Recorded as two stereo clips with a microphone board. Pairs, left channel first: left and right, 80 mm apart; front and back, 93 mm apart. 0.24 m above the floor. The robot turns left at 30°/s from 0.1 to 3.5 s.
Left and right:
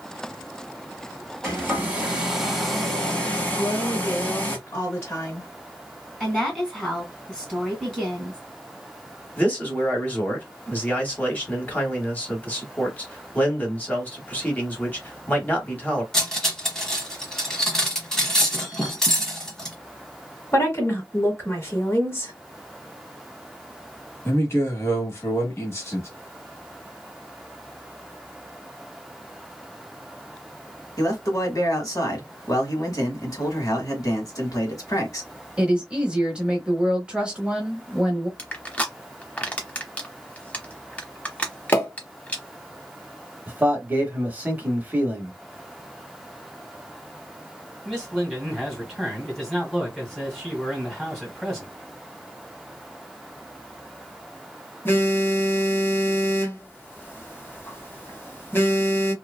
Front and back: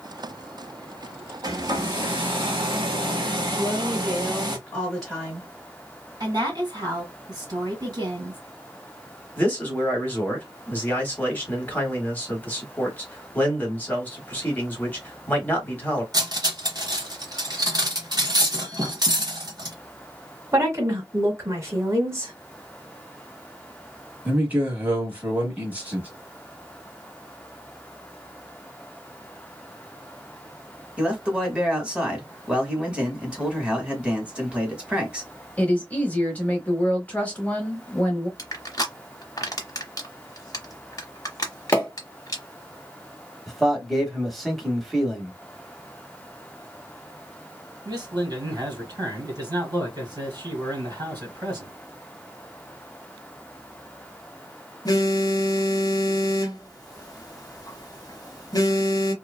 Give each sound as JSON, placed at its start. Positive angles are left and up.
{"t": 1.4, "sound": "a hair dryer", "azimuth_deg": -145, "distance_m": 1.0}
{"t": 3.6, "sound": "a woman speaking", "azimuth_deg": 90, "distance_m": 1.5}
{"t": 6.2, "sound": "a woman speaking", "azimuth_deg": 165, "distance_m": 2.0}
{"t": 9.4, "sound": "a man speaking", "azimuth_deg": 45, "distance_m": 1.1}
{"t": 16.1, "sound": "cutlery clinking", "azimuth_deg": 170, "distance_m": 1.0}
{"t": 20.5, "sound": "a woman speaking", "azimuth_deg": 135, "distance_m": 1.4}
{"t": 24.2, "sound": "a man speaking", "azimuth_deg": 120, "distance_m": 1.1}
{"t": 31.0, "sound": "a man speaking", "azimuth_deg": 105, "distance_m": 1.4}
{"t": 35.6, "sound": "a woman speaking", "azimuth_deg": -40, "distance_m": 1.0}
{"t": 38.4, "sound": "crushing", "azimuth_deg": 25, "distance_m": 0.8}
{"t": 41.7, "sound": "a pop", "azimuth_deg": 55, "distance_m": 1.0}
{"t": 43.5, "sound": "a man speaking", "azimuth_deg": -85, "distance_m": 0.9}
{"t": 47.9, "sound": "a man speaking", "azimuth_deg": 170, "distance_m": 1.9}
{"t": 54.9, "sound": "a phone buzzing", "azimuth_deg": 30, "distance_m": 0.7}